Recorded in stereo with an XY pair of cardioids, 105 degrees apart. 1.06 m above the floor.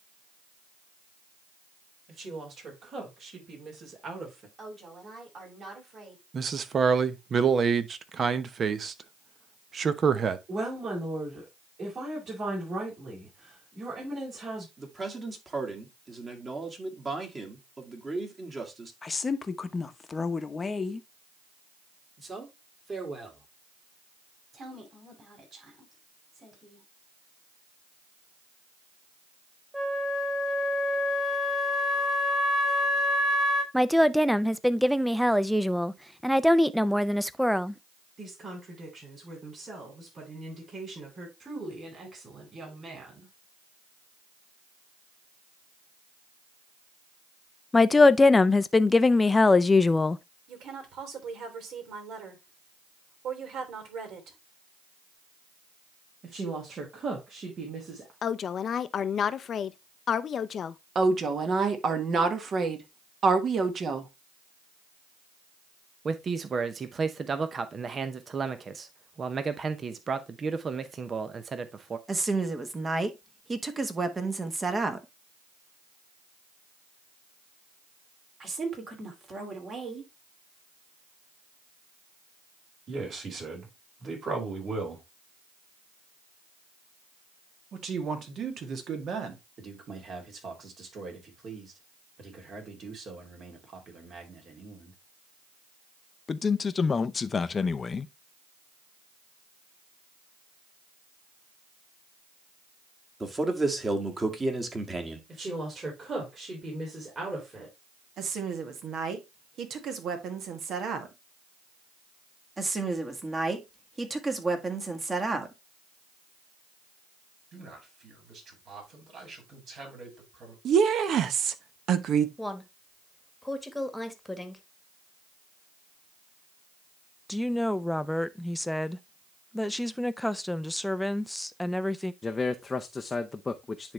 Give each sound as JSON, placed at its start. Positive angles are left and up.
{"t": 2.1, "sound": "a woman speaking", "azimuth_deg": -55, "distance_m": 5.0}
{"t": 4.6, "sound": "a woman speaking", "azimuth_deg": -40, "distance_m": 5.0}
{"t": 6.3, "sound": "a man speaking", "azimuth_deg": -40, "distance_m": 0.9}
{"t": 10.5, "sound": "a woman speaking", "azimuth_deg": -45, "distance_m": 6.0}
{"t": 14.8, "sound": "a man speaking", "azimuth_deg": -25, "distance_m": 2.5}
{"t": 19.0, "sound": "a woman speaking", "azimuth_deg": 30, "distance_m": 0.9}
{"t": 22.2, "sound": "a man speaking", "azimuth_deg": -30, "distance_m": 3.0}
{"t": 24.5, "sound": "a woman speaking", "azimuth_deg": -40, "distance_m": 6.5}
{"t": 29.7, "sound": "a flute", "azimuth_deg": -10, "distance_m": 2.0}
{"t": 33.7, "sound": "a woman speaking", "azimuth_deg": 5, "distance_m": 0.5}
{"t": 38.2, "sound": "a woman speaking", "azimuth_deg": -45, "distance_m": 7.0}
{"t": 41.4, "sound": "a woman speaking", "azimuth_deg": -25, "distance_m": 5.5}
{"t": 47.7, "sound": "a woman speaking", "azimuth_deg": 25, "distance_m": 0.5}
{"t": 50.5, "sound": "a woman speaking", "azimuth_deg": -65, "distance_m": 3.0}
{"t": 56.2, "sound": "a woman speaking", "azimuth_deg": -50, "distance_m": 2.0}
{"t": 58.2, "sound": "a woman speaking", "azimuth_deg": 55, "distance_m": 0.6}
{"t": 61.0, "sound": "a woman speaking", "azimuth_deg": -45, "distance_m": 1.5}
{"t": 66.0, "sound": "a man speaking", "azimuth_deg": -35, "distance_m": 0.7}
{"t": 72.1, "sound": "a woman speaking", "azimuth_deg": -25, "distance_m": 1.2}
{"t": 78.4, "sound": "a woman speaking", "azimuth_deg": -35, "distance_m": 3.0}
{"t": 82.9, "sound": "a man speaking", "azimuth_deg": -40, "distance_m": 4.5}
{"t": 87.7, "sound": "a man speaking", "azimuth_deg": -55, "distance_m": 2.0}
{"t": 89.6, "sound": "a man speaking", "azimuth_deg": -45, "distance_m": 2.5}
{"t": 96.3, "sound": "a man speaking", "azimuth_deg": 35, "distance_m": 0.6}
{"t": 103.2, "sound": "a man speaking", "azimuth_deg": -20, "distance_m": 1.9}
{"t": 105.3, "sound": "a woman speaking", "azimuth_deg": -30, "distance_m": 3.5}
{"t": 108.2, "sound": "a woman speaking", "azimuth_deg": -65, "distance_m": 1.8}
{"t": 112.6, "sound": "a woman speaking", "azimuth_deg": -20, "distance_m": 1.7}
{"t": 117.5, "sound": "a man speaking", "azimuth_deg": -55, "distance_m": 5.0}
{"t": 120.7, "sound": "a woman speaking", "azimuth_deg": -60, "distance_m": 0.9}
{"t": 122.4, "sound": "a woman speaking", "azimuth_deg": 10, "distance_m": 1.4}
{"t": 127.3, "sound": "a woman speaking", "azimuth_deg": 5, "distance_m": 0.5}
{"t": 132.2, "sound": "a man speaking", "azimuth_deg": 25, "distance_m": 0.6}